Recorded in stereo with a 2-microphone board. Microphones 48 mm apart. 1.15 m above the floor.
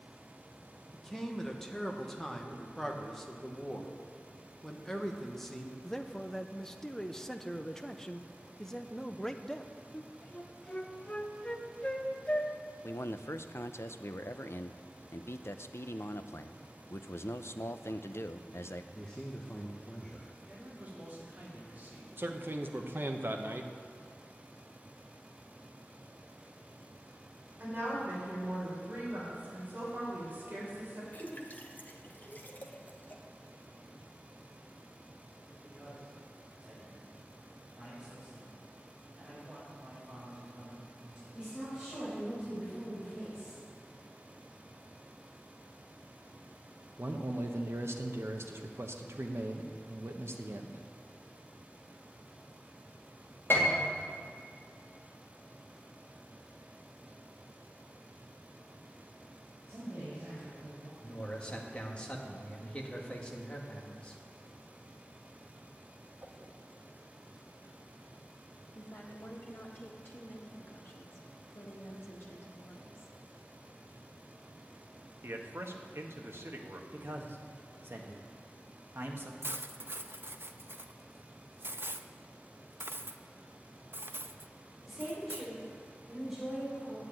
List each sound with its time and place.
0.9 s a man speaking: 10° left (ahead or behind), 1.2 m
5.8 s a man speaking: 10° left (ahead or behind), 0.5 m
9.9 s a flute: 25° left (ahead or behind), 0.8 m
12.8 s a man speaking: 70° left (ahead or behind), 0.5 m
18.9 s a man speaking: 20° left (ahead or behind), 1.0 m
20.5 s a man speaking: 35° right (ahead or behind), 3 m
22.2 s a man speaking: 55° right (ahead or behind), 1.0 m
27.6 s a woman speaking: 45° right (ahead or behind), 4 m
31.1 s a splash: 40° left (ahead or behind), 0.9 m
35.6 s a man speaking: 20° right (ahead or behind), 4 m
41.3 s a woman speaking: 25° right (ahead or behind), 4.5 m
47.0 s a man speaking: 70° right (ahead or behind), 0.9 m
53.5 s a piano: 50° left (ahead or behind), 2.5 m
59.7 s a man speaking: 50° right (ahead or behind), 4 m
61.0 s a man speaking: 20° left (ahead or behind), 1.7 m
66.2 s a whoosh: 40° right (ahead or behind), 1.1 m
68.8 s a woman speaking: 65° left (ahead or behind), 1.7 m
75.2 s a man speaking: 65° right (ahead or behind), 1.1 m
76.9 s a man speaking: 55° right (ahead or behind), 1.4 m
79.4 s cutlery clinking: 55° right (ahead or behind), 0.5 m
84.9 s a woman speaking: 5° right (ahead or behind), 4 m